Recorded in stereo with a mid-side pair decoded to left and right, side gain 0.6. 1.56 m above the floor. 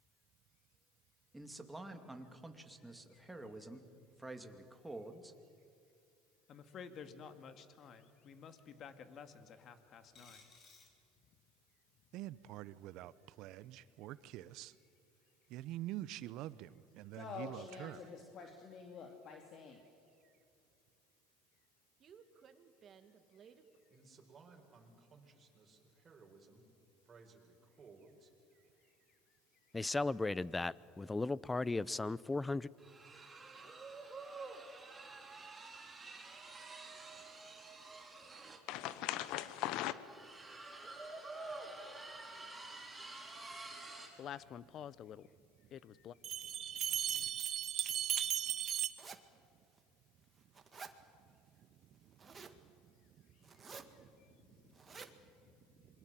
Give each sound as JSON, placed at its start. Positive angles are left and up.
{"t": 1.3, "sound": "a man speaking", "azimuth_deg": -10, "distance_m": 2.5}
{"t": 6.5, "sound": "a man speaking", "azimuth_deg": 45, "distance_m": 2.0}
{"t": 10.2, "sound": "a dropped coin", "azimuth_deg": 40, "distance_m": 4.5}
{"t": 12.1, "sound": "a man speaking", "azimuth_deg": -65, "distance_m": 0.8}
{"t": 17.1, "sound": "a woman speaking", "azimuth_deg": 50, "distance_m": 3.0}
{"t": 22.0, "sound": "a woman speaking", "azimuth_deg": -45, "distance_m": 2.5}
{"t": 23.9, "sound": "a man speaking", "azimuth_deg": -35, "distance_m": 5.0}
{"t": 29.7, "sound": "a man speaking", "azimuth_deg": 15, "distance_m": 0.6}
{"t": 32.8, "sound": "a splash", "azimuth_deg": -20, "distance_m": 3.5}
{"t": 38.7, "sound": "a rattle", "azimuth_deg": 70, "distance_m": 1.1}
{"t": 40.0, "sound": "a splash", "azimuth_deg": -15, "distance_m": 8.5}
{"t": 44.2, "sound": "a woman speaking", "azimuth_deg": 50, "distance_m": 0.8}
{"t": 46.2, "sound": "a bell", "azimuth_deg": -45, "distance_m": 1.2}
{"t": 49.0, "sound": "a zipper", "azimuth_deg": -30, "distance_m": 1.9}